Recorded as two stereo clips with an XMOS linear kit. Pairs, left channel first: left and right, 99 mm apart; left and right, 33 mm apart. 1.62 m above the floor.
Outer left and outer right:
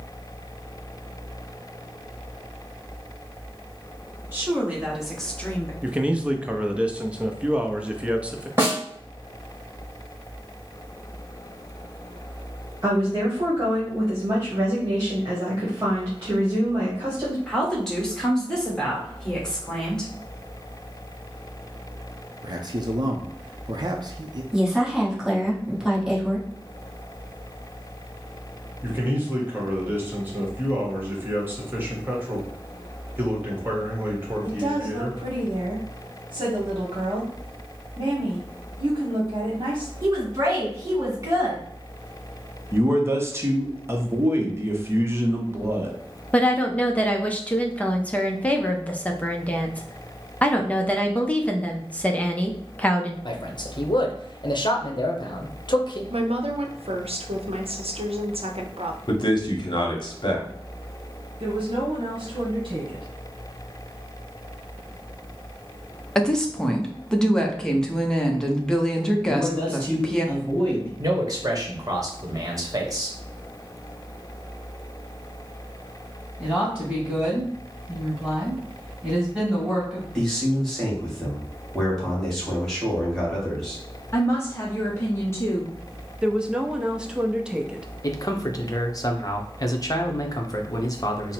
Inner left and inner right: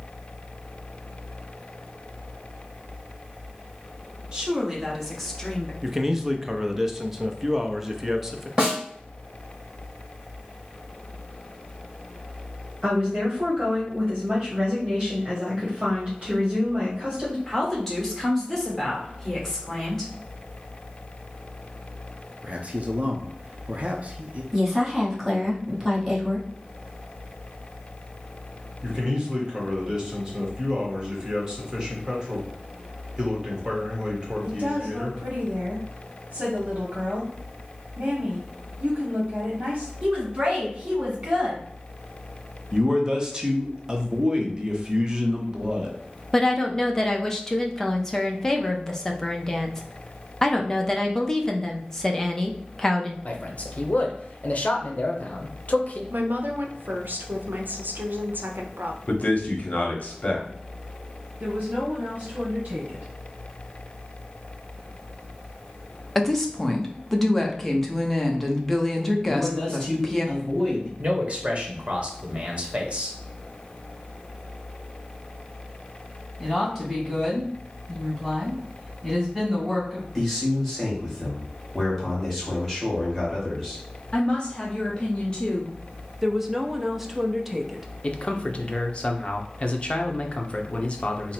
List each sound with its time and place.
4.3 s a woman speaking: 25° right (ahead or behind), 1.3 m; by 5.7 s 30° left (ahead or behind), 0.8 m
5.8 s a man speaking: 10° right (ahead or behind), 0.6 m
8.6 s a snare drum: 25° right (ahead or behind), 1.8 m
12.8 s a woman speaking: 35° right (ahead or behind), 1.4 m
17.5 s a woman speaking: 5° left (ahead or behind), 1.4 m
22.4 s a man speaking: 45° right (ahead or behind), 0.6 m
24.5 s a woman speaking: 5° right (ahead or behind), 1.2 m
28.8 s a man speaking: 20° right (ahead or behind), 1.3 m
34.4 s a woman speaking: 40° right (ahead or behind), 1.3 m
40.0 s a woman speaking: 30° right (ahead or behind), 1.7 m
42.7 s a man speaking: 25° right (ahead or behind), 0.7 m
46.3 s a woman speaking: 15° left (ahead or behind), 0.5 m
53.2 s a man speaking: 50° left (ahead or behind), 0.8 m
56.1 s a woman speaking: 85° right, 0.6 m
59.1 s a man speaking: 50° left (ahead or behind), 1.0 m
61.4 s a woman speaking: 55° right (ahead or behind), 1.0 m
66.2 s a woman speaking: 5° left (ahead or behind), 0.7 m
69.2 s a man speaking: 20° left (ahead or behind), 1.8 m
71.0 s a man speaking: 40° right (ahead or behind), 1.1 m
76.4 s a woman speaking: 15° right (ahead or behind), 2 m
80.2 s a man speaking: 5° left (ahead or behind), 1.9 m
84.1 s a woman speaking: 30° left (ahead or behind), 0.6 m
86.2 s a woman speaking: 10° right (ahead or behind), 0.5 m
88.0 s a man speaking: 35° left (ahead or behind), 0.7 m